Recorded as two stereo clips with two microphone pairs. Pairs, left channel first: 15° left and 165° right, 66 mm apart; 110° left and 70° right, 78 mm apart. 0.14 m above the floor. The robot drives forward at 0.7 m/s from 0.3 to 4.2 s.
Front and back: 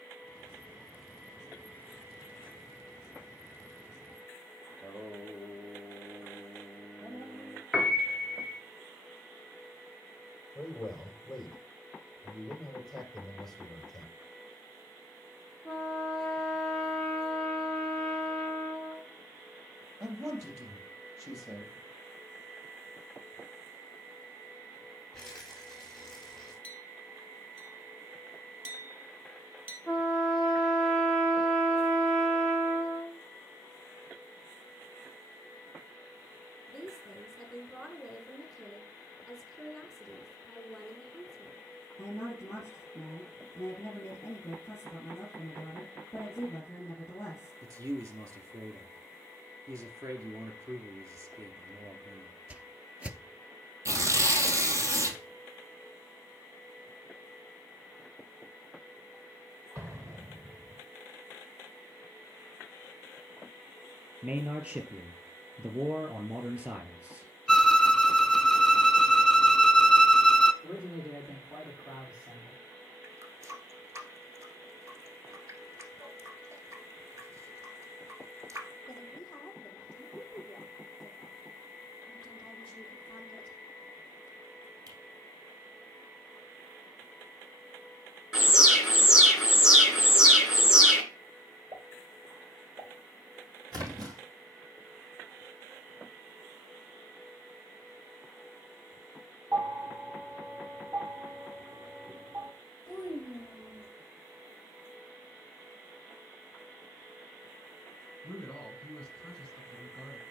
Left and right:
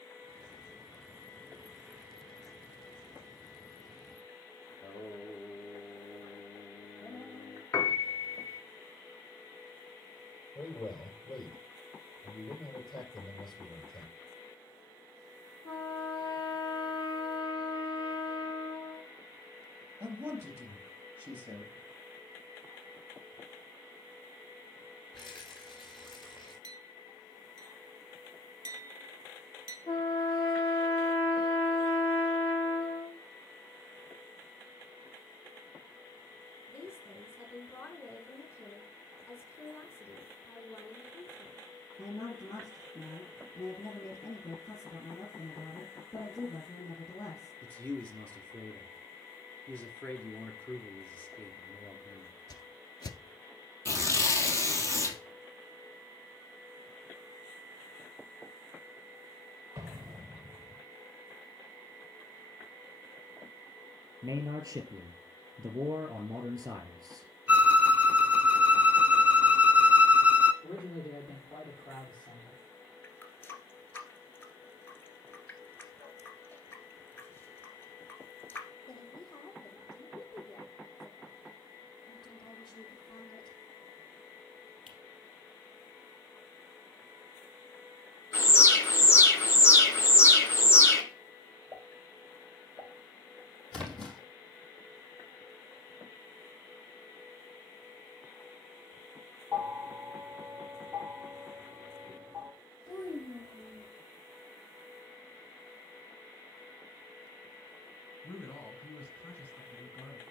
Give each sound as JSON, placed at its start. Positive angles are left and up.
{"t": 4.7, "sound": "singing", "azimuth_deg": 130, "distance_m": 2.0}
{"t": 7.7, "sound": "a piano", "azimuth_deg": 120, "distance_m": 1.5}
{"t": 10.6, "sound": "a man speaking", "azimuth_deg": 100, "distance_m": 6.0}
{"t": 15.7, "sound": "a trumpet", "azimuth_deg": 100, "distance_m": 2.0}
{"t": 20.0, "sound": "a man speaking", "azimuth_deg": -135, "distance_m": 4.0}
{"t": 25.1, "sound": "a rattle", "azimuth_deg": 95, "distance_m": 5.5}
{"t": 26.6, "sound": "a clink", "azimuth_deg": -110, "distance_m": 2.0}
{"t": 29.9, "sound": "a trumpet", "azimuth_deg": 110, "distance_m": 3.5}
{"t": 36.7, "sound": "a woman speaking", "azimuth_deg": 100, "distance_m": 1.3}
{"t": 42.0, "sound": "a woman speaking", "azimuth_deg": 70, "distance_m": 3.0}
{"t": 47.6, "sound": "a man speaking", "azimuth_deg": 175, "distance_m": 2.5}
{"t": 52.5, "sound": "a whoosh", "azimuth_deg": 130, "distance_m": 0.6}
{"t": 53.9, "sound": "tearing paper", "azimuth_deg": 155, "distance_m": 1.6}
{"t": 59.8, "sound": "an explosion", "azimuth_deg": -120, "distance_m": 0.9}
{"t": 64.2, "sound": "a man speaking", "azimuth_deg": -105, "distance_m": 2.0}
{"t": 67.5, "sound": "a violin", "azimuth_deg": -80, "distance_m": 1.2}
{"t": 70.6, "sound": "a man speaking", "azimuth_deg": 120, "distance_m": 4.0}
{"t": 73.0, "sound": "a running tap", "azimuth_deg": 165, "distance_m": 1.6}
{"t": 78.9, "sound": "a woman speaking", "azimuth_deg": 90, "distance_m": 5.5}
{"t": 84.9, "sound": "a finger snap", "azimuth_deg": -160, "distance_m": 3.5}
{"t": 88.3, "sound": "an alarm", "azimuth_deg": 120, "distance_m": 2.5}
{"t": 91.7, "sound": "a pop", "azimuth_deg": -150, "distance_m": 4.5}
{"t": 93.7, "sound": "a splash", "azimuth_deg": -170, "distance_m": 4.0}
{"t": 99.5, "sound": "a bell", "azimuth_deg": -150, "distance_m": 3.0}
{"t": 102.9, "sound": "a child speaking", "azimuth_deg": 80, "distance_m": 5.0}
{"t": 108.2, "sound": "a man speaking", "azimuth_deg": 80, "distance_m": 1.7}